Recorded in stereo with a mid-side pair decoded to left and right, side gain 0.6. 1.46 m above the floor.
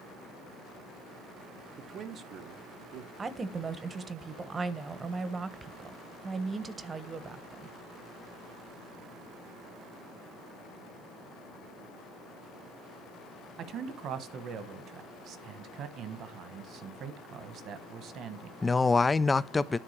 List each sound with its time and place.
1.8 s a man speaking: 35° right, 0.7 m; by 3.1 s 75° right, 1.2 m
3.2 s a woman speaking: 25° right, 1.1 m
13.6 s a man speaking: 50° right, 1.3 m
18.6 s a man speaking: 20° left, 0.5 m